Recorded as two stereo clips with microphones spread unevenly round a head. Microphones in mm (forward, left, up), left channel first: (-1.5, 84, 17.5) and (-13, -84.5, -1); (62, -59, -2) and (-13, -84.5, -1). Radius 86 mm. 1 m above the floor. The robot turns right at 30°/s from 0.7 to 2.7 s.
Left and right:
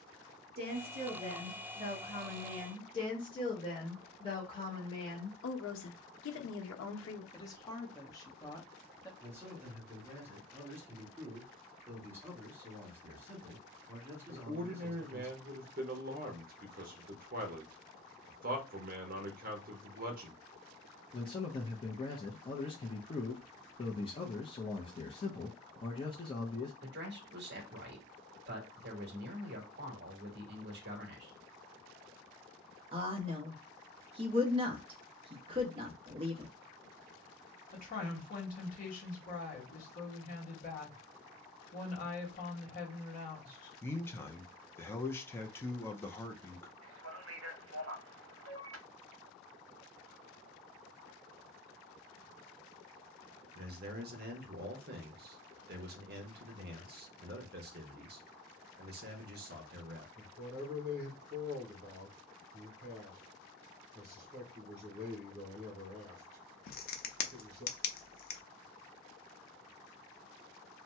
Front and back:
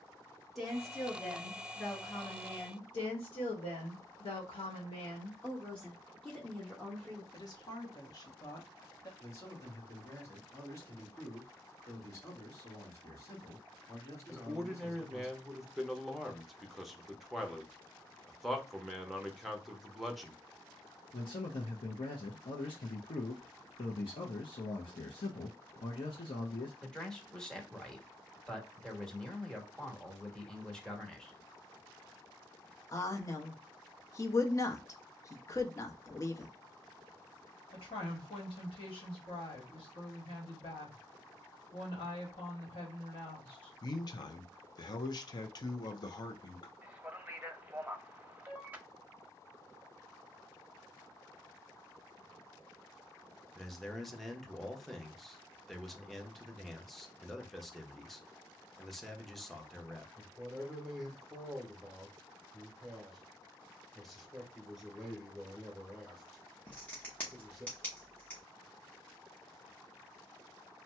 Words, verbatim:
Stand still then, thou common man. Stand still then, thou common man. Oh, Rosa, give it me of your own free will. It is hard, though, she thought, that when some of them have been granted, others can be proved, though these others, so long as they are simple, are just as an ordinary man would have been alarmed because of the twilight, a thoughtful man on account of the bludgeon. When some of them have been granted, others can be proved, though these others, so long as they are simple, are just as obvious. The dress was set right, but there was nearly a quarrel with the English governess. Ah, no. He would not, he could not believe it. A triumph when temptation's bride was slowly handed back, one eye upon the heaven renounced. Meantime, the hellish tattoo of the heart ink. And as there is an end to all things, there was an end to the dance and other festivities, and the savages sought their rest. Whatever they had quarreled about in the past, I suspect it was a lady, though I never asked. It was a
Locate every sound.
0.6 s a woman speaking: 75° right, 1.4 m; by 2.8 s 15° right, 1.4 m
2.9 s a woman speaking: 20° left, 1.1 m
5.4 s a woman speaking: 100° left, 0.7 m
7.3 s a woman speaking: 15° left, 1.0 m
9.2 s a man speaking: 20° right, 1.4 m
14.3 s a man speaking: 70° right, 1.0 m
21.1 s a man speaking: 20° left, 0.6 m
26.8 s a man speaking: 65° right, 1.3 m
32.9 s a woman speaking: 35° right, 1.0 m
37.7 s a woman speaking: 40° left, 1.3 m
43.8 s a man speaking: 5° left, 0.5 m
46.8 s a man speaking: 90° right, 1.1 m
53.5 s a man speaking: 70° right, 0.9 m
60.2 s a man speaking: 70° right, 1.3 m
66.7 s a crack: 95° left, 0.5 m